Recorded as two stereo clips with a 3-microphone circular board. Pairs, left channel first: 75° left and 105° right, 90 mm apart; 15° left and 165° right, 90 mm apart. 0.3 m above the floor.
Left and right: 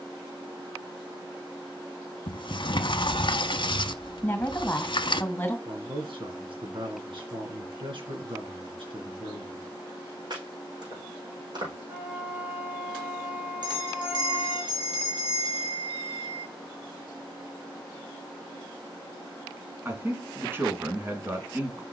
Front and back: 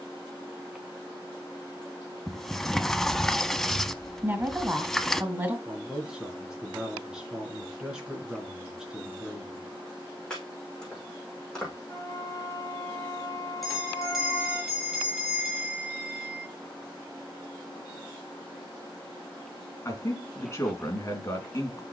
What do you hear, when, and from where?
2.3 s a sliding door: 100° left, 0.5 m
4.2 s a woman speaking: 135° left, 1.9 m
5.7 s a man speaking: 85° right, 3 m
10.3 s chopping: 70° right, 5 m
11.9 s a flute: 35° right, 1.2 m
13.6 s a bell: 75° right, 3.5 m
19.9 s a man speaking: 40° right, 2.5 m